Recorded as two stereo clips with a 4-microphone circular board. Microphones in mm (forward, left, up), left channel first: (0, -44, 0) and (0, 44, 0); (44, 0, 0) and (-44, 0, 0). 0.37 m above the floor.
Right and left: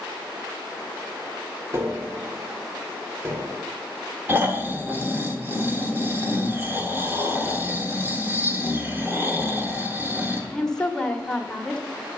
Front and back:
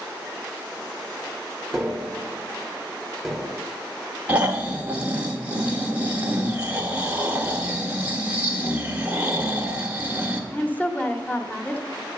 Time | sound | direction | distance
1.7 | tapping | 100° left | 1.0 m
4.3 | snoring | 125° left | 1.1 m
10.5 | a woman speaking | 20° right | 0.8 m